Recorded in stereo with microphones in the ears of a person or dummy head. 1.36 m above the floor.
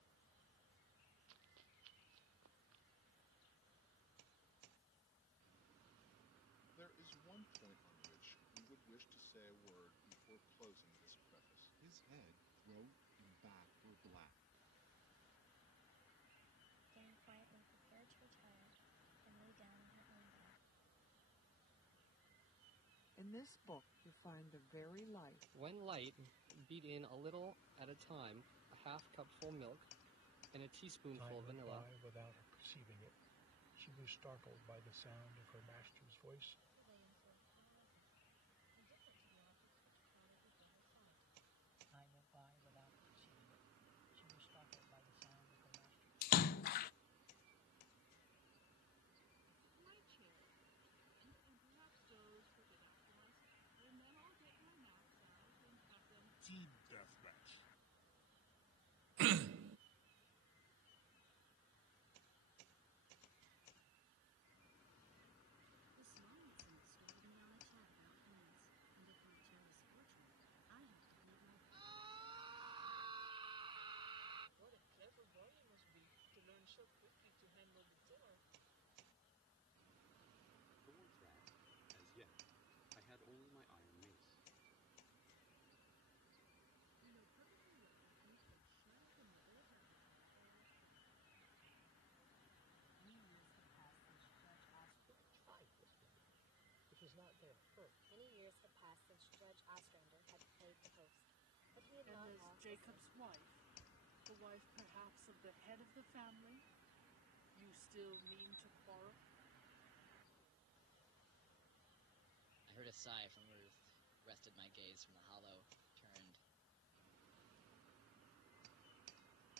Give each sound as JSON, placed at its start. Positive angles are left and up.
{"t": 1.3, "sound": "running footsteps", "side_deg": -80}
{"t": 6.8, "sound": "a man speaking", "side_deg": 10}
{"t": 11.8, "sound": "a man speaking", "side_deg": -65}
{"t": 16.9, "sound": "a woman speaking", "side_deg": -35}
{"t": 23.2, "sound": "a woman speaking", "side_deg": 15}
{"t": 25.5, "sound": "a man speaking", "side_deg": -30}
{"t": 31.1, "sound": "a man speaking", "side_deg": -15}
{"t": 36.8, "sound": "a woman speaking", "side_deg": -70}
{"t": 41.9, "sound": "a man speaking", "side_deg": -5}
{"t": 46.2, "sound": "a splash", "side_deg": 50}
{"t": 49.5, "sound": "a woman speaking", "side_deg": -25}
{"t": 56.4, "sound": "a man speaking", "side_deg": 30}
{"t": 59.2, "sound": "throat clearing", "side_deg": -60}
{"t": 66.0, "sound": "a woman speaking", "side_deg": -65}
{"t": 71.7, "sound": "a scream", "side_deg": -25}
{"t": 74.6, "sound": "a woman speaking", "side_deg": -60}
{"t": 80.8, "sound": "a man speaking", "side_deg": 0}
{"t": 87.0, "sound": "a woman speaking", "side_deg": -60}
{"t": 93.0, "sound": "a woman speaking", "side_deg": 25}
{"t": 95.1, "sound": "a man speaking", "side_deg": -20}
{"t": 98.1, "sound": "a woman speaking", "side_deg": -25}
{"t": 102.1, "sound": "a woman speaking", "side_deg": -40}
{"t": 108.1, "sound": "an alarm clock", "side_deg": -15}
{"t": 112.7, "sound": "a man speaking", "side_deg": -25}